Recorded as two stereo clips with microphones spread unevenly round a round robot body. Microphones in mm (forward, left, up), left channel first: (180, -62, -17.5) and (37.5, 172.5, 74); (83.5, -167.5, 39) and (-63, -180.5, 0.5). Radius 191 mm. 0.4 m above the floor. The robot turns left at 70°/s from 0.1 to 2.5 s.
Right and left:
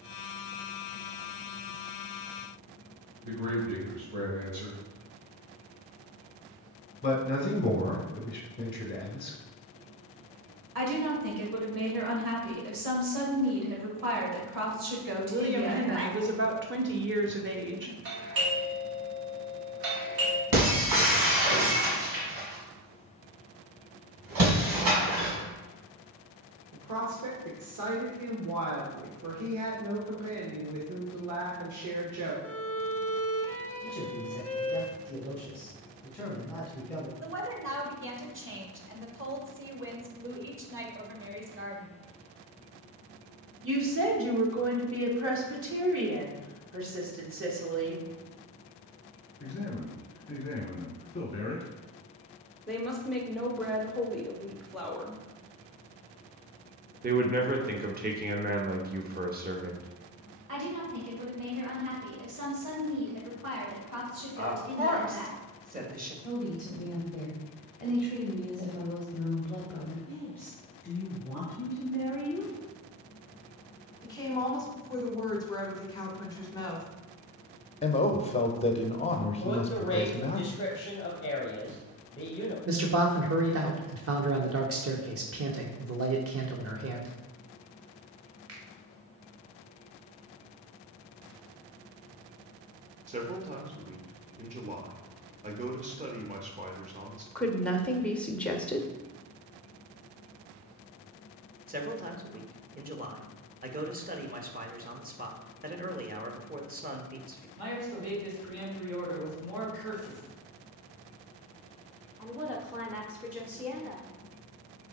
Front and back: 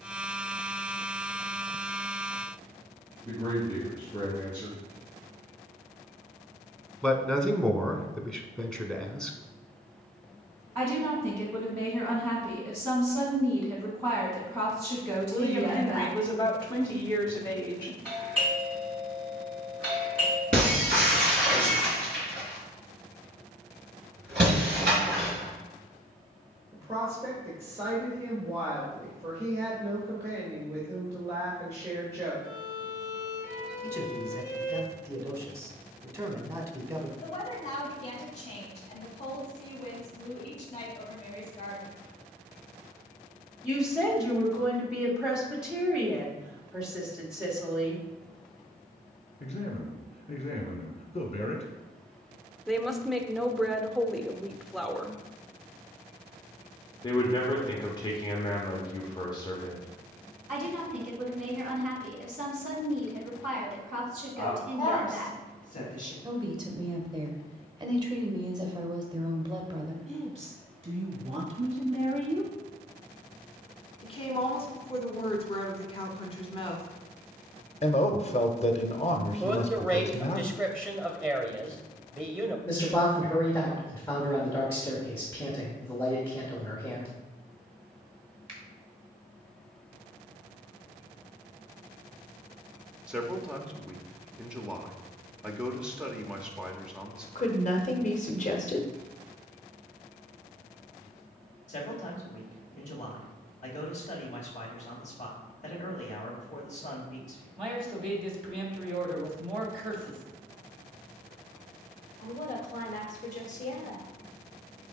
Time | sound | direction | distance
3.2 | a man speaking | 110° left | 1.7 m
7.0 | a man speaking | 100° right | 1.3 m
10.8 | a woman speaking | 125° left | 2.0 m
15.3 | a woman speaking | 95° left | 1.2 m
18.1 | a doorbell | 135° left | 3 m
20.5 | breaking glass | 145° left | 2.5 m
26.7 | a woman speaking | 135° left | 1.2 m
32.4 | a violin | 10° left | 1.2 m
33.8 | a man speaking | 125° right | 1.6 m
37.2 | a woman speaking | 65° left | 1.9 m
43.6 | a woman speaking | 145° left | 1.4 m
49.4 | a man speaking | 40° right | 1.3 m
52.7 | a woman speaking | 115° right | 0.9 m
57.0 | a man speaking | 60° left | 0.9 m
60.5 | a woman speaking | 165° left | 1.9 m
64.4 | a woman speaking | 55° left | 2 m
66.2 | a woman speaking | 135° right | 1.4 m
70.1 | a woman speaking | 135° right | 2 m
74.0 | a woman speaking | 45° right | 1.4 m
77.8 | a man speaking | 40° right | 0.9 m
79.4 | a man speaking | 115° right | 1.1 m
82.7 | a man speaking | 90° left | 1.0 m
88.5 | a finger snap | 175° left | 1.6 m
93.1 | a man speaking | 160° right | 0.8 m
97.3 | a woman speaking | 5° right | 1.1 m
101.7 | a man speaking | 50° left | 1.2 m
107.6 | a man speaking | 175° left | 1.8 m
112.2 | a woman speaking | 20° left | 1.3 m